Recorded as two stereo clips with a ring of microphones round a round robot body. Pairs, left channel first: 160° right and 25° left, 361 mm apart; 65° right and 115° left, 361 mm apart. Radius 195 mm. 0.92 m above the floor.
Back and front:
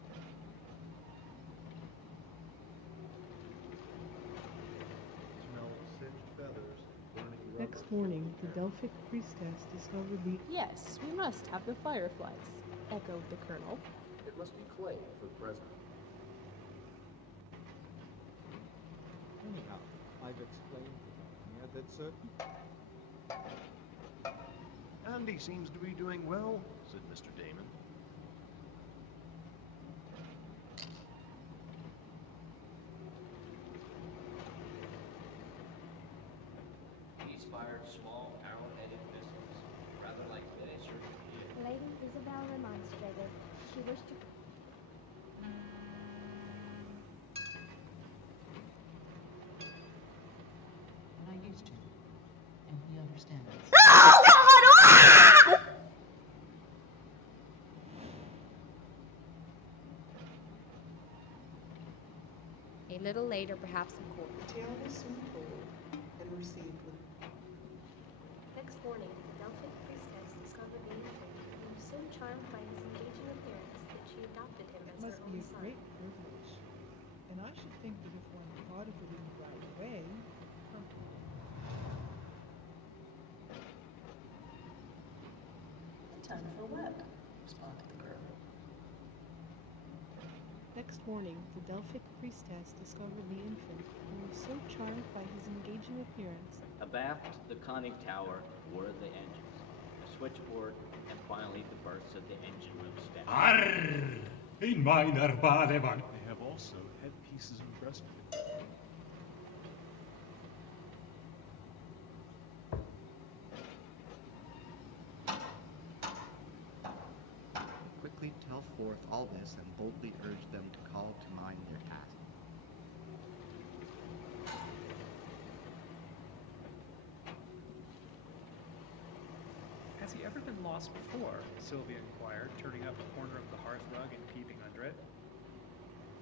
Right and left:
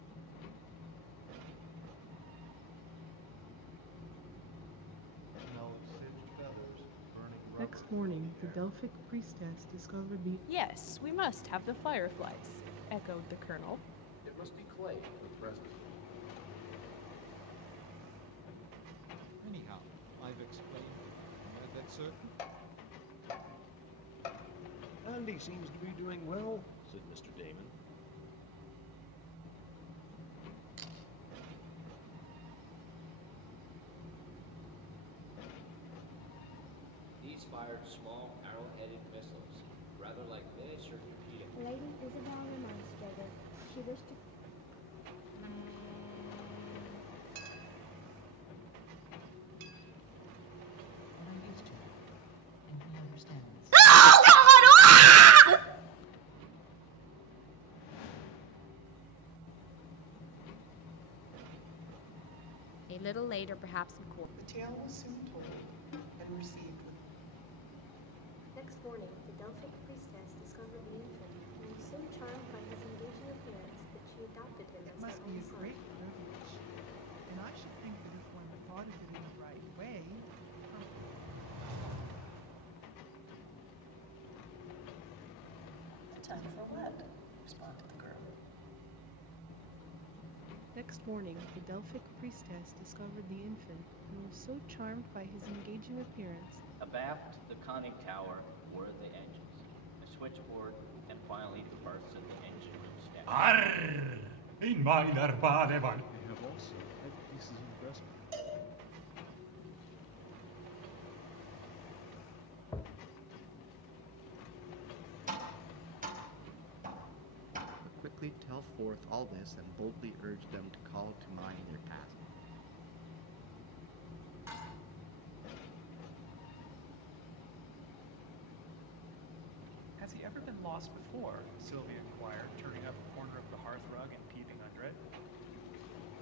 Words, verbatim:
Next morning, the Delphic priestess discovered the... Yes, we must have the fireflies, echoed the colonel. It must be clay for the present. Anyhow, I've explained my method, sir. Andy seems to be doing well, said Mister Damon. These fired small arrow-headed missiles, rather like miniature torpedoes. Lady Isabel remonstrated. She wished to... But I used to, and he understands. A little later, perhaps a quarter. The tale was soon told and received with... Next morning, the Delphic priestess discovered the infant, who was so charmed by his engaging appearance that she adopted him as her own son. It must be a great privilege, and I should think that if one thought of it in the right way, from... Time for what? Responded the girl. Next morning, the Delphic priestess discovered the infant, who was so charmed by his engaging appearance. Abaft the conning tower were the engines, a switchboard, and finally the berths of the engine room staff. They have also headpieces and breastplates. But quickly tell forth all this and boldly urge them to call to mind their task. Has he ever been lost before? Sylvia inquired, turning up a corner of the hearth rug and peeping under it.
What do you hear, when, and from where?
5.4 s a man speaking: 75° left, 4 m; by 8.6 s 105° left, 2 m
7.6 s a woman speaking: 80° left, 0.9 m
10.5 s a woman speaking: 55° right, 0.8 m
14.2 s a man speaking: 60° right, 4 m
19.4 s a man speaking: 105° left, 0.7 m
22.4 s tapping: 75° right, 4 m
25.0 s a man speaking: 135° right, 1.6 m
30.8 s a camera shutter: 55° left, 3.5 m
37.2 s a man speaking: 35° left, 4.5 m
41.6 s a woman speaking: 135° right, 1.2 m
43.2 s a phone buzzing: 30° left, 4 m
47.4 s a clink: 95° left, 5 m
51.2 s a woman speaking: 65° right, 8 m
53.7 s a scream: 105° left, 0.6 m
57.6 s a whoosh: 50° right, 1.3 m
62.9 s a woman speaking: 105° right, 0.7 m
64.4 s a woman speaking: 105° left, 4.5 m
65.9 s a snare drum: 125° right, 1.7 m
68.5 s a woman speaking: 150° right, 2.5 m
74.8 s a woman speaking: 95° left, 1.2 m
80.9 s a whoosh: 70° left, 3.5 m
86.1 s a woman speaking: 90° left, 7 m
90.8 s a woman speaking: 75° left, 0.6 m
96.8 s a man speaking: 130° left, 1.9 m
103.3 s singing: 135° left, 1.2 m
106.1 s a man speaking: 130° right, 1.4 m
108.3 s a cowbell: 100° left, 5.5 m
112.7 s a thud: 145° right, 0.9 m
115.3 s tapping: 45° left, 5 m
117.8 s a man speaking: 65° left, 0.8 m
124.5 s dishes clattering: 30° left, 9.5 m
130.0 s a man speaking: 140° left, 1.7 m